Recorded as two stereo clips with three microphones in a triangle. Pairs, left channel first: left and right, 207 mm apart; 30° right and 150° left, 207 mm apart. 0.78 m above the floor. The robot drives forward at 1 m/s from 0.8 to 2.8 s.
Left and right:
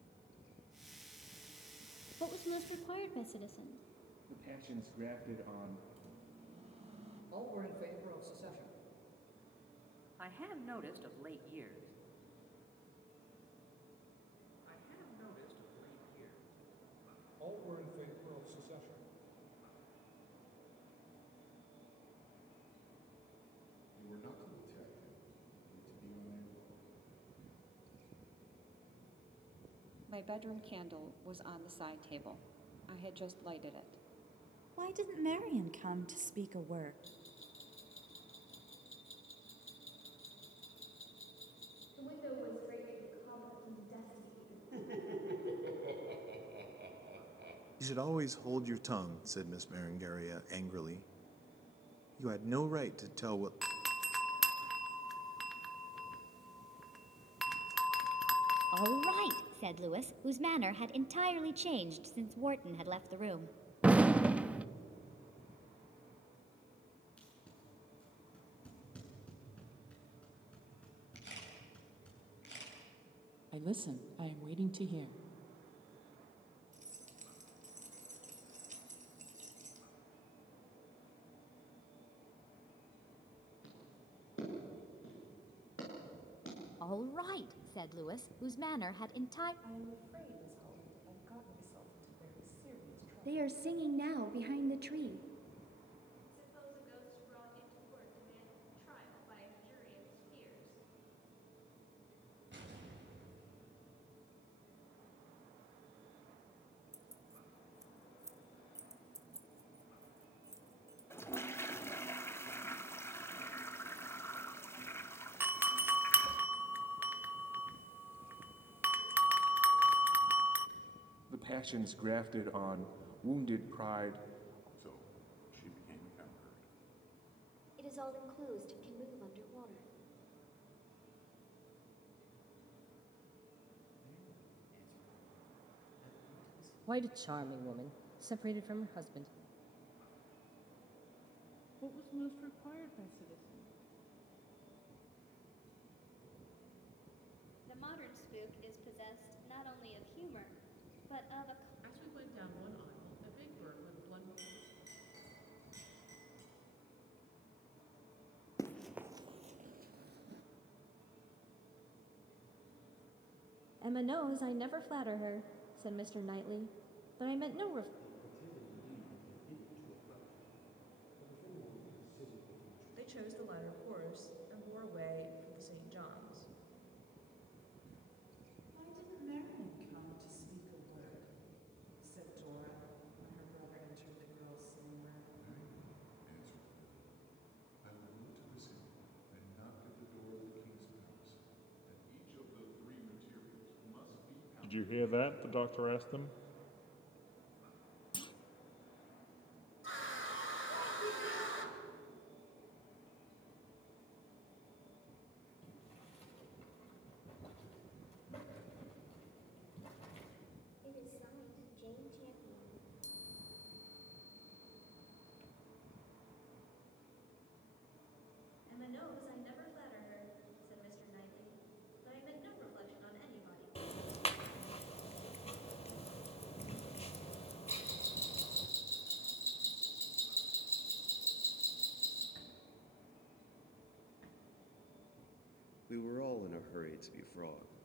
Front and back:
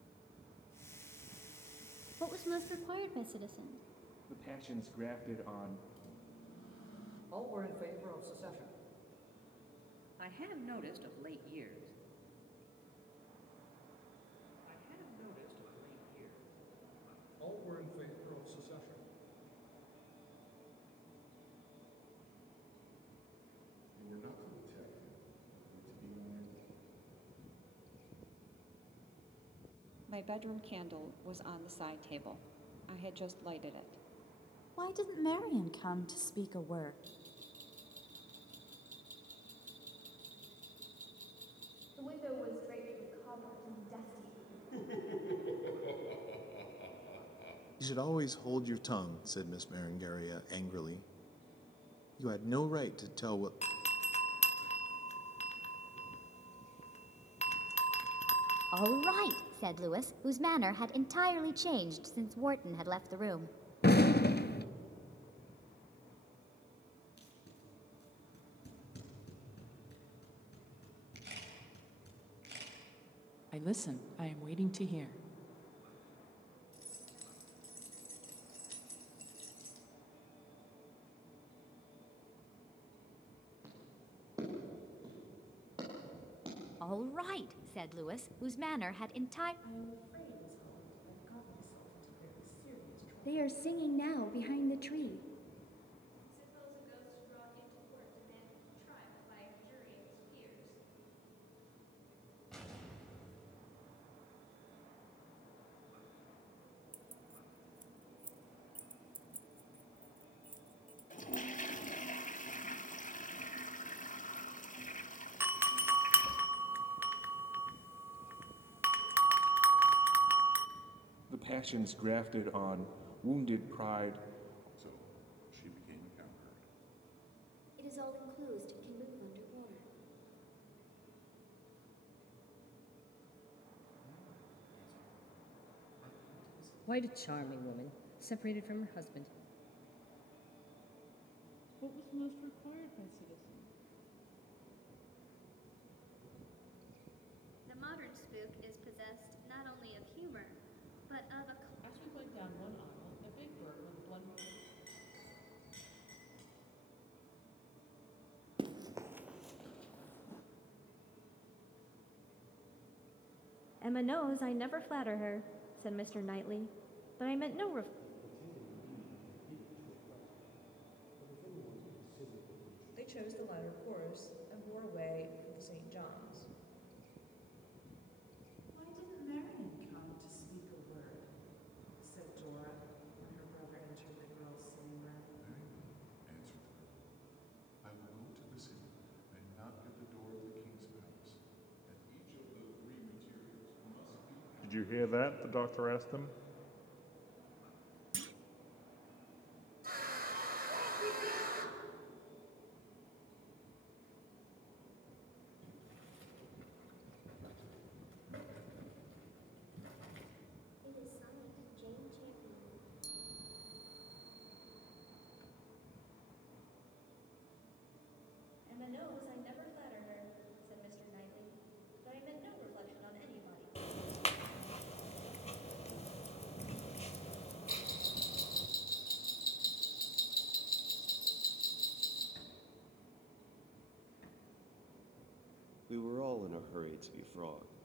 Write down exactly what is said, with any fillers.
What was most required by Citizen? The passions grafted on... All were in favor of secession. I have noticed of late years... I have noticed of late years... All were in favor of secession. You were not to protect him, but to be reminded. My bedroom candle was on the side table. I had just lighted it. Why didn't Marion come to speak a word? The window was draped with cobwebs and dusty. You should always hold your tongue, said Miss Berengaria angrily. You had no right to tell what... All right, said Lewis, whose manner had entirely changed since Wharton had left the room. I listen. I am waiting to hear. All right, said Lewis, whose manner had entirely... I am afraid, Miss Holland, I've got myself into very serious trouble. They are singing now behind the tree. Suppose a ghost brought into court demanding trial by a jury of his peers. Passions grafted on wounded pride. So she became a cowherd. It is all enclosed and can move underwater. Quite a charming woman, separated from her husband. What was most required by Citizen? The modern spook is possessed not only of humor, but of a... As we went down one aisle, a big bird with one... Emma knows I never flatter her, said Mister Knightley, but I meant no ref... They chose the latter course and bore away for the Saint John's. Why didn't Marion come to speak a word? Said Dora when her brother entered the girls' sitting room. Marion answered them. I will go to the city and knock at the door of the king's palace, and each of the three materials must be... Did you hear that? The doctor asked them. Emma knows I never flatter her, said Mister Knightley, but I meant no reflection on anybody. We were all in a hurry to be frog.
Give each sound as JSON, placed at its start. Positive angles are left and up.
{"t": 2.2, "sound": "a woman speaking", "azimuth_deg": 40, "distance_m": 0.9}
{"t": 4.3, "sound": "a man speaking", "azimuth_deg": -120, "distance_m": 1.3}
{"t": 6.0, "sound": "a microwave", "azimuth_deg": -30, "distance_m": 3.5}
{"t": 7.3, "sound": "a man speaking", "azimuth_deg": -130, "distance_m": 3.5}
{"t": 10.2, "sound": "a man speaking", "azimuth_deg": -170, "distance_m": 2.0}
{"t": 14.7, "sound": "a man speaking", "azimuth_deg": 105, "distance_m": 3.0}
{"t": 17.4, "sound": "a man speaking", "azimuth_deg": -40, "distance_m": 3.5}
{"t": 24.0, "sound": "a man speaking", "azimuth_deg": 125, "distance_m": 6.5}
{"t": 30.1, "sound": "a woman speaking", "azimuth_deg": -150, "distance_m": 1.1}
{"t": 34.8, "sound": "a woman speaking", "azimuth_deg": -90, "distance_m": 0.6}
{"t": 37.0, "sound": "a bell", "azimuth_deg": 100, "distance_m": 2.5}
{"t": 42.0, "sound": "a woman speaking", "azimuth_deg": 60, "distance_m": 4.5}
{"t": 44.7, "sound": "laughter", "azimuth_deg": -55, "distance_m": 4.5}
{"t": 47.8, "sound": "a man speaking", "azimuth_deg": -45, "distance_m": 0.5}
{"t": 53.6, "sound": "a doorbell", "azimuth_deg": 0, "distance_m": 1.3}
{"t": 58.7, "sound": "a woman speaking", "azimuth_deg": -140, "distance_m": 0.7}
{"t": 63.8, "sound": "an explosion", "azimuth_deg": -5, "distance_m": 0.6}
{"t": 67.2, "sound": "tape being pulled", "azimuth_deg": 5, "distance_m": 7.5}
{"t": 71.2, "sound": "a camera shutter", "azimuth_deg": 115, "distance_m": 5.5}
{"t": 73.5, "sound": "a woman speaking", "azimuth_deg": -115, "distance_m": 1.0}
{"t": 76.7, "sound": "keys jangling", "azimuth_deg": -35, "distance_m": 2.5}
{"t": 83.6, "sound": "footsteps", "azimuth_deg": 75, "distance_m": 8.0}
{"t": 86.8, "sound": "a woman speaking", "azimuth_deg": 55, "distance_m": 0.6}
{"t": 89.6, "sound": "a woman speaking", "azimuth_deg": -10, "distance_m": 5.0}
{"t": 93.2, "sound": "a woman speaking", "azimuth_deg": -60, "distance_m": 1.2}
{"t": 96.2, "sound": "a woman speaking", "azimuth_deg": 5, "distance_m": 9.0}
{"t": 102.5, "sound": "an explosion", "azimuth_deg": -115, "distance_m": 4.5}
{"t": 106.9, "sound": "keys jangling", "azimuth_deg": -165, "distance_m": 1.2}
{"t": 111.1, "sound": "a toilet flushing", "azimuth_deg": 15, "distance_m": 0.9}
{"t": 115.4, "sound": "a doorbell", "azimuth_deg": -150, "distance_m": 1.0}
{"t": 121.3, "sound": "a man speaking", "azimuth_deg": -150, "distance_m": 1.1}
{"t": 124.8, "sound": "a man speaking", "azimuth_deg": 170, "distance_m": 2.5}
{"t": 127.8, "sound": "a woman speaking", "azimuth_deg": -175, "distance_m": 2.0}
{"t": 134.0, "sound": "a man speaking", "azimuth_deg": 40, "distance_m": 4.5}
{"t": 136.9, "sound": "a man speaking", "azimuth_deg": -25, "distance_m": 0.6}
{"t": 141.8, "sound": "a woman speaking", "azimuth_deg": 10, "distance_m": 1.1}
{"t": 147.7, "sound": "a woman speaking", "azimuth_deg": 145, "distance_m": 1.7}
{"t": 151.8, "sound": "a woman speaking", "azimuth_deg": -90, "distance_m": 4.0}
{"t": 154.4, "sound": "a clink", "azimuth_deg": -15, "distance_m": 8.5}
{"t": 158.6, "sound": "running footsteps", "azimuth_deg": 140, "distance_m": 0.8}
{"t": 163.8, "sound": "a woman speaking", "azimuth_deg": -100, "distance_m": 0.8}
{"t": 168.0, "sound": "a man speaking", "azimuth_deg": 40, "distance_m": 4.0}
{"t": 173.0, "sound": "a woman speaking", "azimuth_deg": -75, "distance_m": 3.0}
{"t": 178.7, "sound": "a woman speaking", "azimuth_deg": -50, "distance_m": 8.0}
{"t": 185.4, "sound": "a man speaking", "azimuth_deg": 60, "distance_m": 5.5}
{"t": 192.1, "sound": "a man speaking", "azimuth_deg": 10, "distance_m": 8.0}
{"t": 194.6, "sound": "a man speaking", "azimuth_deg": 40, "distance_m": 0.6}
{"t": 198.1, "sound": "a clunk", "azimuth_deg": 155, "distance_m": 0.5}
{"t": 199.8, "sound": "a scream", "azimuth_deg": 105, "distance_m": 3.5}
{"t": 205.6, "sound": "boiling", "azimuth_deg": 150, "distance_m": 5.5}
{"t": 210.8, "sound": "a woman speaking", "azimuth_deg": 140, "distance_m": 4.0}
{"t": 213.0, "sound": "a chime", "azimuth_deg": 40, "distance_m": 1.2}
{"t": 218.7, "sound": "a woman speaking", "azimuth_deg": 100, "distance_m": 5.0}
{"t": 223.8, "sound": "ticking", "azimuth_deg": 30, "distance_m": 1.5}
{"t": 227.7, "sound": "a bell", "azimuth_deg": 10, "distance_m": 3.5}
{"t": 232.3, "sound": "a drawer", "azimuth_deg": -65, "distance_m": 4.0}
{"t": 235.9, "sound": "a man speaking", "azimuth_deg": 100, "distance_m": 0.7}